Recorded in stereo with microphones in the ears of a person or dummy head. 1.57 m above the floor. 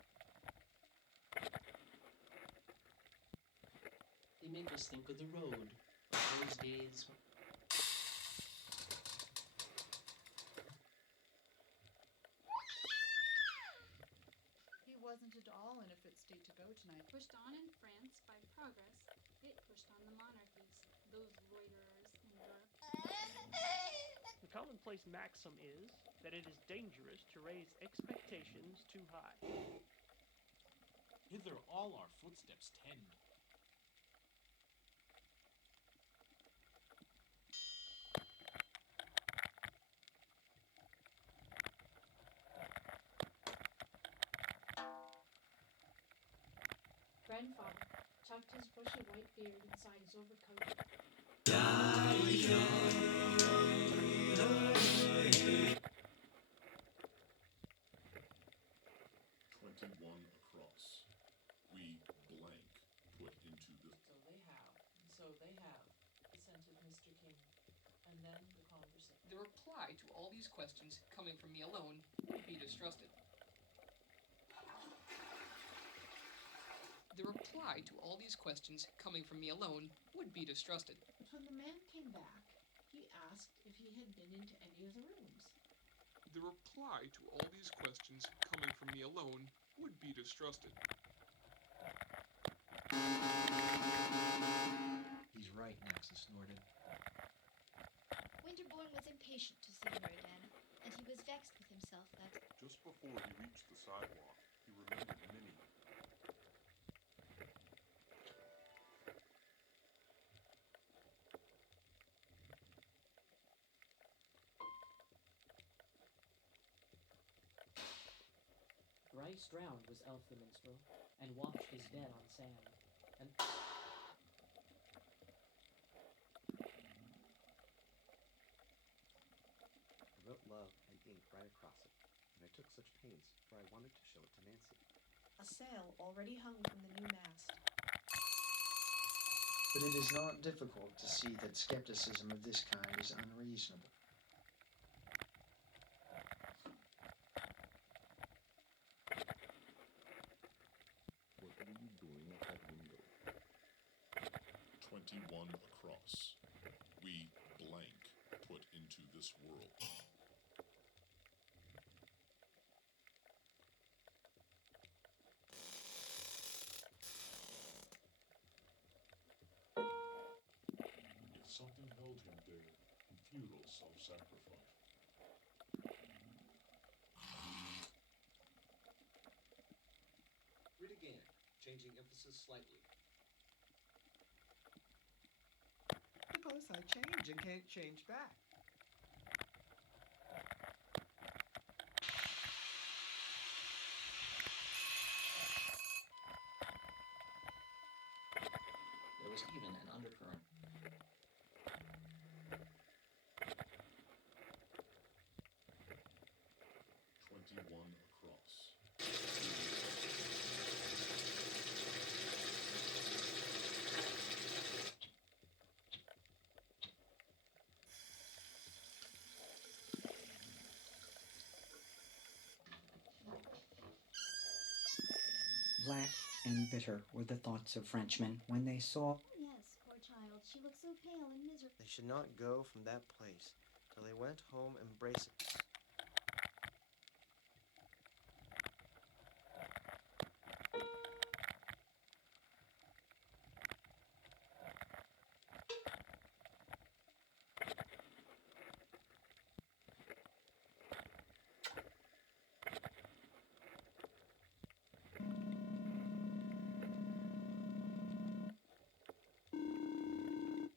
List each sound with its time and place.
4.4 s a woman speaking: 25° left (ahead or behind), 2.5 m; by 7.1 s 60° left (ahead or behind), 1.8 m
6.1 s a gunshot: 65° left (ahead or behind), 0.9 m
7.7 s frying: 50° left (ahead or behind), 2 m
12.5 s a baby crying: 5° right (ahead or behind), 1.6 m
14.9 s a woman speaking: 50° left (ahead or behind), 1.3 m
17.1 s a woman speaking: 65° right (ahead or behind), 0.7 m
22.8 s a baby crying: 5° left (ahead or behind), 0.9 m
24.4 s a man speaking: 5° right (ahead or behind), 0.7 m
29.4 s breathing: 30° right (ahead or behind), 1.1 m
31.3 s a man speaking: 30° left (ahead or behind), 1.2 m
37.5 s a bell: 20° left (ahead or behind), 4.5 m
43.5 s chopping: 5° right (ahead or behind), 1.9 m
44.8 s a snare drum: 15° left (ahead or behind), 0.6 m
47.3 s a woman speaking: 10° left (ahead or behind), 2 m
51.5 s singing: 75° left (ahead or behind), 0.5 m
54.8 s a snare drum: 55° left (ahead or behind), 1.8 m
59.5 s a man speaking: 25° right (ahead or behind), 3.5 m
64.0 s a woman speaking: 20° right (ahead or behind), 3 m
69.2 s a man speaking: 5° left (ahead or behind), 3 m
74.5 s a toilet flushing: 10° left (ahead or behind), 1.4 m
77.1 s a man speaking: 65° left (ahead or behind), 1.0 m
81.2 s a woman speaking: 30° left (ahead or behind), 2.5 m
86.3 s a man speaking: 65° right (ahead or behind), 0.8 m
92.9 s an alarm: 20° left (ahead or behind), 1.4 m
95.3 s a man speaking: 70° left (ahead or behind), 2 m
98.4 s a woman speaking: 40° left (ahead or behind), 1.7 m
102.6 s a man speaking: 10° right (ahead or behind), 1.2 m
108.2 s a chime: 30° right (ahead or behind), 3 m
114.6 s a piano: 30° left (ahead or behind), 1.6 m
117.8 s a gunshot: 50° left (ahead or behind), 2 m
119.1 s a man speaking: 15° left (ahead or behind), 1.4 m
123.4 s a clap: 20° left (ahead or behind), 2.5 m
130.2 s a man speaking: 15° left (ahead or behind), 0.8 m
135.4 s a woman speaking: 20° left (ahead or behind), 1.9 m
138.1 s a phone ringing: 50° left (ahead or behind), 1.1 m
139.7 s a man speaking: 25° left (ahead or behind), 1.8 m
146.5 s a thud: 20° right (ahead or behind), 1.0 m
151.4 s a man speaking: centre (ahead or behind), 0.6 m
154.8 s a man speaking: 40° left (ahead or behind), 1.0 m
159.8 s a clunk: 75° left (ahead or behind), 0.7 m
165.5 s crushing: 10° left (ahead or behind), 0.5 m
169.8 s a piano: 20° right (ahead or behind), 1.2 m
171.3 s a man speaking: 35° left (ahead or behind), 3.5 m
177.2 s a zipper: 5° left (ahead or behind), 3 m
180.8 s a man speaking: 30° left (ahead or behind), 4.5 m
186.3 s a woman speaking: 55° left (ahead or behind), 1.3 m
192.0 s a hiss: 45° left (ahead or behind), 1.6 m
194.7 s a phone ringing: 35° right (ahead or behind), 1.7 m
196.1 s a flute: 35° right (ahead or behind), 1.7 m
199.2 s a man speaking: 40° left (ahead or behind), 4.5 m
200.5 s a phone buzzing: 20° left (ahead or behind), 1.0 m
207.2 s a man speaking: 40° left (ahead or behind), 2.5 m
209.0 s boiling: 5° left (ahead or behind), 3.5 m
215.0 s a whoosh: 30° left (ahead or behind), 5 m
217.9 s a running tap: 60° right (ahead or behind), 1.1 m
222.7 s a squeak: 45° right (ahead or behind), 1.2 m
225.8 s a man speaking: 10° left (ahead or behind), 0.9 m
229.2 s a woman speaking: 90° left, 1.0 m
231.8 s a man speaking: 75° left (ahead or behind), 0.7 m
235.4 s a camera shutter: centre (ahead or behind), 1.9 m
240.7 s a piano: 45° left (ahead or behind), 3 m
245.7 s a cowbell: 10° left (ahead or behind), 3 m
251.6 s a splash: 30° right (ahead or behind), 1.0 m
255.2 s typing on a keyboard: 40° left (ahead or behind), 0.6 m